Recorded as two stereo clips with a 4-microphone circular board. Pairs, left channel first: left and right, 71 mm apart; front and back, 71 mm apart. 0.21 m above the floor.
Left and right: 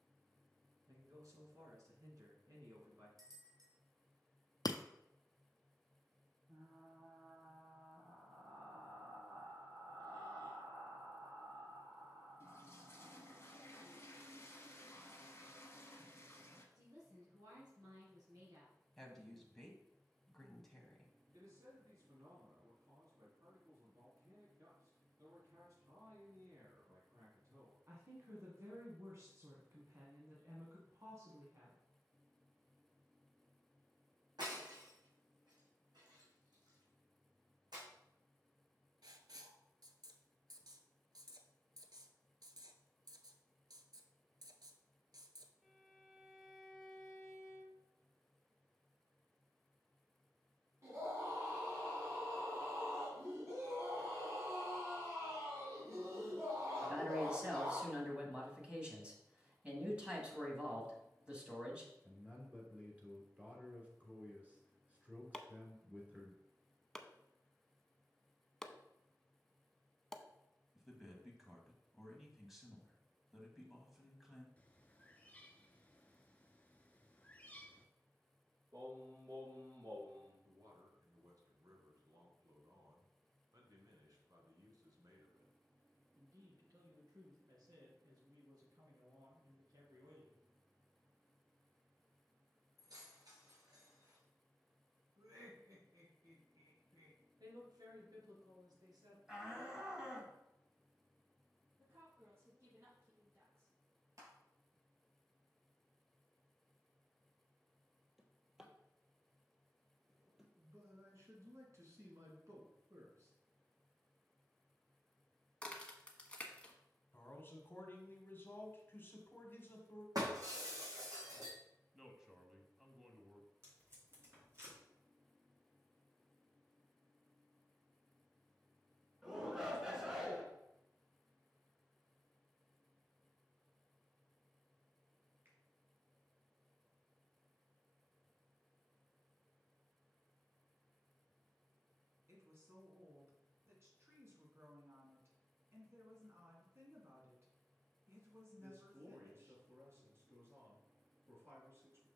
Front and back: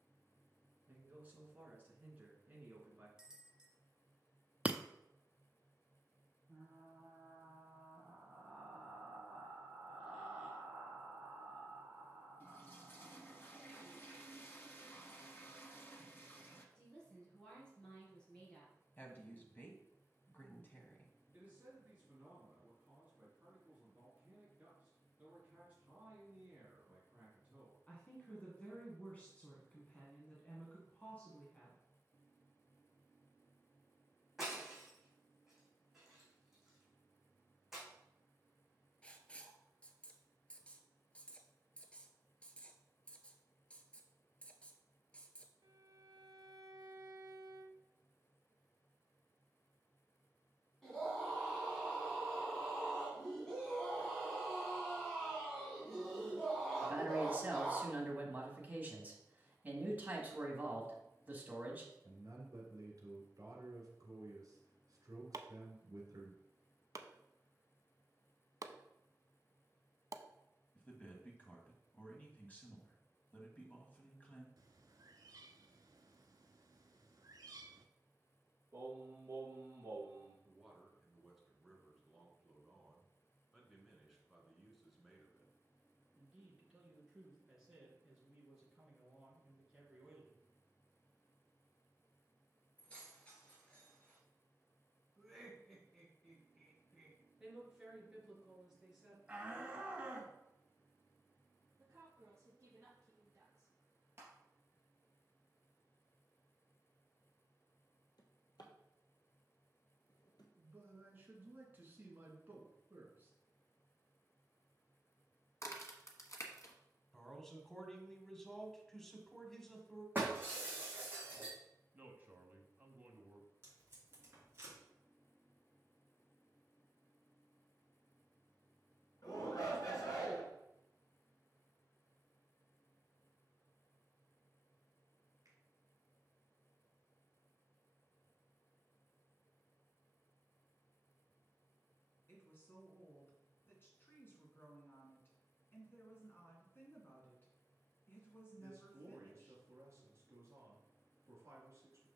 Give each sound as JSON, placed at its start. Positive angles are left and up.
{"t": 0.9, "sound": "a man speaking", "azimuth_deg": -115, "distance_m": 2.5}
{"t": 3.2, "sound": "a bell", "azimuth_deg": -100, "distance_m": 1.9}
{"t": 4.7, "sound": "breaking glass", "azimuth_deg": 110, "distance_m": 0.5}
{"t": 6.5, "sound": "frying", "azimuth_deg": -105, "distance_m": 2.5}
{"t": 12.4, "sound": "a toilet flushing", "azimuth_deg": 50, "distance_m": 1.0}
{"t": 16.8, "sound": "a woman speaking", "azimuth_deg": -75, "distance_m": 3.0}
{"t": 19.0, "sound": "a woman speaking", "azimuth_deg": 10, "distance_m": 1.0}
{"t": 21.3, "sound": "a man speaking", "azimuth_deg": -115, "distance_m": 3.5}
{"t": 27.9, "sound": "a woman speaking", "azimuth_deg": -60, "distance_m": 1.4}
{"t": 34.4, "sound": "breaking glass", "azimuth_deg": -95, "distance_m": 3.0}
{"t": 39.0, "sound": "writing", "azimuth_deg": -70, "distance_m": 0.7}
{"t": 45.6, "sound": "a violin", "azimuth_deg": -175, "distance_m": 0.8}
{"t": 50.8, "sound": "a scream", "azimuth_deg": -80, "distance_m": 2.0}
{"t": 56.8, "sound": "a man speaking", "azimuth_deg": -145, "distance_m": 1.4}
{"t": 62.0, "sound": "a man speaking", "azimuth_deg": -155, "distance_m": 2.5}
{"t": 65.3, "sound": "chopping", "azimuth_deg": 170, "distance_m": 0.5}
{"t": 70.8, "sound": "a man speaking", "azimuth_deg": -5, "distance_m": 1.5}
{"t": 74.6, "sound": "a bird", "azimuth_deg": 160, "distance_m": 0.7}
{"t": 78.7, "sound": "singing", "azimuth_deg": -120, "distance_m": 4.0}
{"t": 80.4, "sound": "a man speaking", "azimuth_deg": -90, "distance_m": 2.0}
{"t": 86.2, "sound": "a man speaking", "azimuth_deg": -95, "distance_m": 3.5}
{"t": 92.8, "sound": "keys jangling", "azimuth_deg": -70, "distance_m": 2.5}
{"t": 95.2, "sound": "laughter", "azimuth_deg": -85, "distance_m": 2.5}
{"t": 97.4, "sound": "a woman speaking", "azimuth_deg": -95, "distance_m": 3.0}
{"t": 99.3, "sound": "a shout", "azimuth_deg": -145, "distance_m": 1.4}
{"t": 101.8, "sound": "a woman speaking", "azimuth_deg": -125, "distance_m": 3.0}
{"t": 104.2, "sound": "crushing", "azimuth_deg": -125, "distance_m": 3.0}
{"t": 108.2, "sound": "a drawer", "azimuth_deg": -5, "distance_m": 1.2}
{"t": 110.6, "sound": "a man speaking", "azimuth_deg": -120, "distance_m": 2.5}
{"t": 115.6, "sound": "a crack", "azimuth_deg": 20, "distance_m": 1.2}
{"t": 117.1, "sound": "a man speaking", "azimuth_deg": 80, "distance_m": 1.3}
{"t": 120.2, "sound": "breaking glass", "azimuth_deg": -115, "distance_m": 2.5}
{"t": 121.9, "sound": "a man speaking", "azimuth_deg": -165, "distance_m": 1.2}
{"t": 123.6, "sound": "tape being pulled", "azimuth_deg": -130, "distance_m": 3.0}
{"t": 129.2, "sound": "a shout", "azimuth_deg": -10, "distance_m": 2.0}
{"t": 135.4, "sound": "a finger snap", "azimuth_deg": -145, "distance_m": 2.5}
{"t": 142.3, "sound": "a woman speaking", "azimuth_deg": -50, "distance_m": 2.5}
{"t": 148.6, "sound": "a man speaking", "azimuth_deg": -135, "distance_m": 3.0}